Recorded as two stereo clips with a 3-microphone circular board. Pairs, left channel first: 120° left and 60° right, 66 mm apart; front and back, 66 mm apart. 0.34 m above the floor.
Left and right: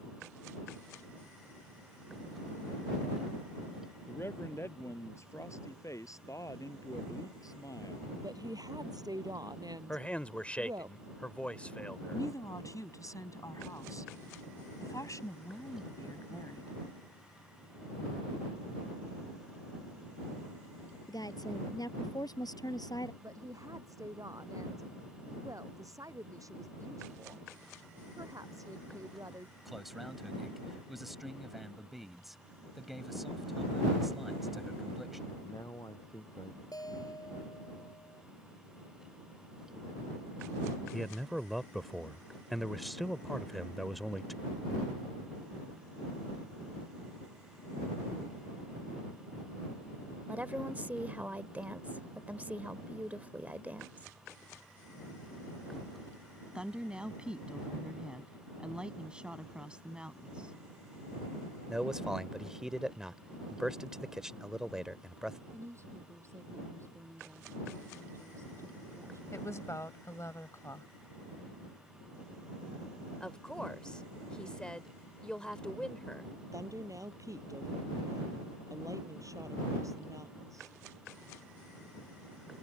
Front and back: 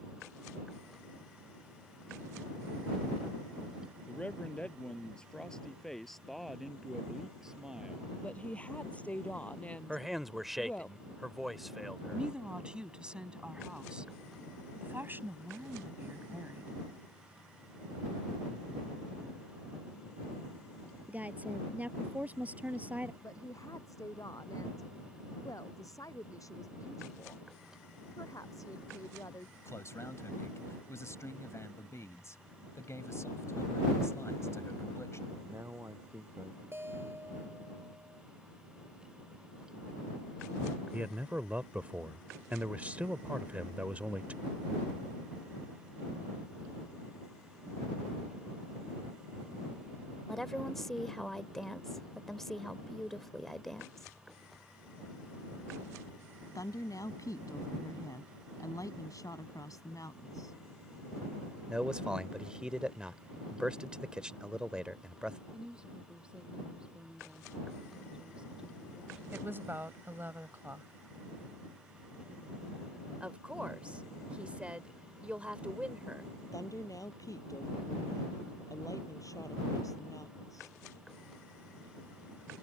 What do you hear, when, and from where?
4.1 s a man speaking: 70° left; by 8.1 s 105° left
8.2 s a woman speaking: 70° right
9.9 s a man speaking: 100° left
12.1 s a woman speaking: 110° left
14.8 s a woman speaking: 130° left
21.1 s a woman speaking: 115° left
23.2 s a woman speaking: 30° right
29.6 s a man speaking: 30° left
35.3 s a man speaking: 135° left
36.7 s a guitar: 130° left
40.9 s a man speaking: 150° right
50.3 s a woman speaking: 75° right
56.5 s a woman speaking: 15° left
61.7 s a man speaking: 125° right
65.5 s a woman speaking: 105° right
69.3 s a woman speaking: 140° left
73.2 s a woman speaking: 165° left
76.5 s a woman speaking: 30° right